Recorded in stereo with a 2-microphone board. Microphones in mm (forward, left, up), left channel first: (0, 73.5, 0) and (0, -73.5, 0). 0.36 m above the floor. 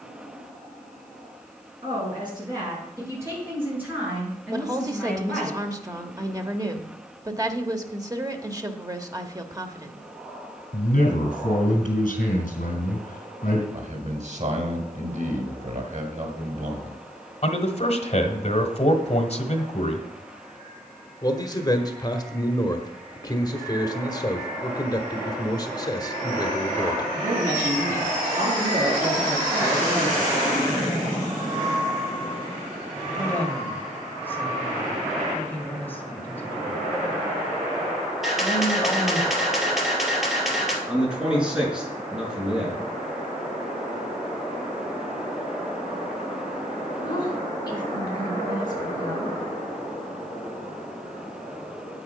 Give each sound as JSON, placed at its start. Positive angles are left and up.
{"t": 1.8, "sound": "a woman speaking", "side_deg": -35, "distance_m": 5.5}
{"t": 4.5, "sound": "a woman speaking", "side_deg": -25, "distance_m": 1.0}
{"t": 10.7, "sound": "a man speaking", "side_deg": 65, "distance_m": 3.5}
{"t": 13.7, "sound": "a man speaking", "side_deg": -60, "distance_m": 2.0}
{"t": 17.4, "sound": "a man speaking", "side_deg": 45, "distance_m": 1.3}
{"t": 21.2, "sound": "a man speaking", "side_deg": 25, "distance_m": 1.1}
{"t": 27.1, "sound": "a woman speaking", "side_deg": -70, "distance_m": 4.0}
{"t": 33.1, "sound": "a woman speaking", "side_deg": 15, "distance_m": 2.0}
{"t": 38.2, "sound": "a camera shutter", "side_deg": 0, "distance_m": 3.0}
{"t": 40.9, "sound": "a man speaking", "side_deg": -5, "distance_m": 4.5}
{"t": 47.0, "sound": "a woman speaking", "side_deg": 30, "distance_m": 4.5}